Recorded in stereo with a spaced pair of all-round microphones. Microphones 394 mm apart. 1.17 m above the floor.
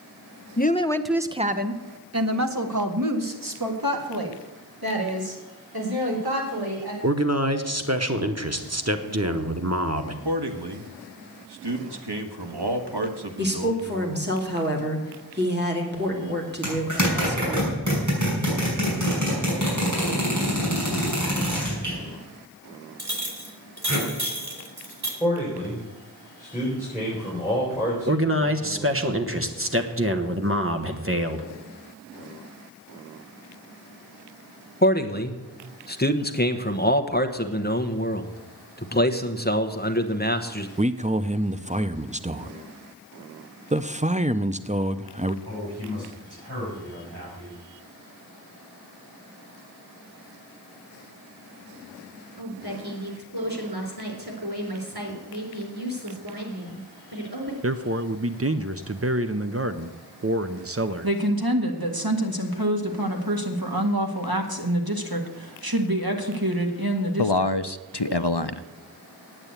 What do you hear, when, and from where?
0.6 s a woman speaking: 25° left (ahead or behind), 0.7 m; by 6.9 s 70° right (ahead or behind), 4 m
7.0 s a man speaking: 40° right (ahead or behind), 1.0 m
10.2 s a man speaking: 80° right, 1.5 m
13.4 s a woman speaking: 25° right (ahead or behind), 2.5 m
16.6 s a zipper: 45° right (ahead or behind), 6 m
23.0 s a clink: 75° right (ahead or behind), 2.5 m
25.2 s a man speaking: 5° right (ahead or behind), 5 m
28.1 s a man speaking: 35° right (ahead or behind), 1.3 m
34.8 s a man speaking: 25° left (ahead or behind), 1.1 m
40.8 s a man speaking: 20° right (ahead or behind), 0.5 m
45.5 s a man speaking: 80° right, 6 m
52.4 s a woman speaking: 70° right (ahead or behind), 4 m
57.6 s a man speaking: 35° right (ahead or behind), 0.5 m
61.0 s a woman speaking: 65° right (ahead or behind), 1.8 m
67.2 s a man speaking: 85° left, 0.6 m